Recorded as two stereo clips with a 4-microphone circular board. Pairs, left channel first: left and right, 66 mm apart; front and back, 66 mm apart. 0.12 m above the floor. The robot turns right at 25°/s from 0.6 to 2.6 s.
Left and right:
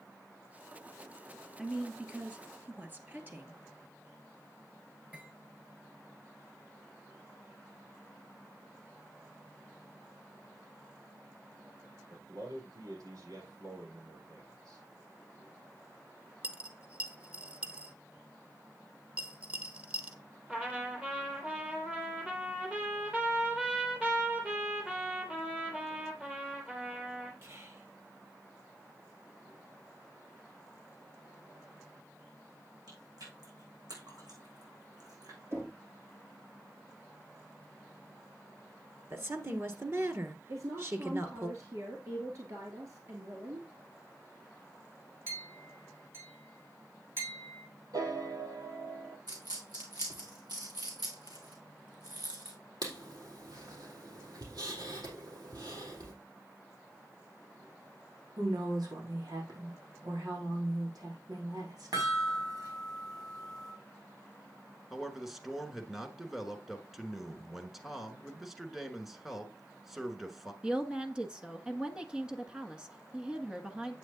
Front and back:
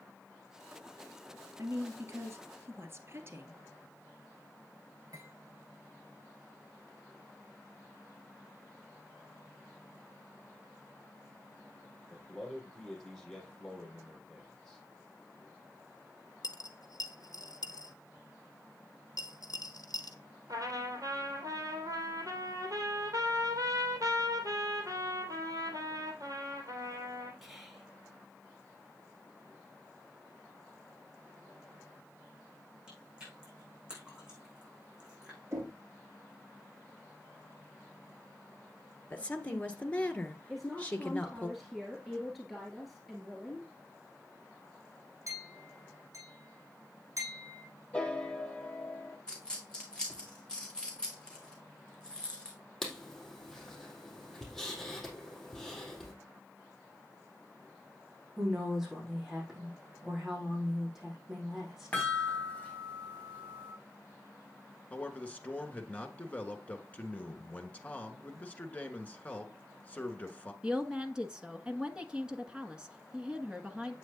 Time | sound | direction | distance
1.6 | a woman speaking | 170° right | 1.8 m
5.1 | cutlery clinking | 155° right | 5.5 m
12.1 | a man speaking | 80° right | 4.5 m
16.4 | a dropped coin | 20° right | 0.8 m
20.5 | a trumpet | 160° right | 2.5 m
27.4 | whispering | 95° right | 1.7 m
32.9 | chewing | 105° right | 5.5 m
35.5 | knocking | 140° right | 3.5 m
39.1 | a woman speaking | 60° right | 1.6 m
40.5 | a woman speaking | 90° right | 1.8 m
45.3 | a clink | 145° right | 3.5 m
47.9 | a piano | 75° right | 1.5 m
49.3 | a dropped coin | 80° right | 2 m
52.8 | writing | 85° right | 3.5 m
58.4 | a woman speaking | 95° right | 5 m
61.9 | a chime | 70° right | 4.5 m
64.9 | a man speaking | 10° right | 1.2 m
70.6 | a woman speaking | 135° right | 1.1 m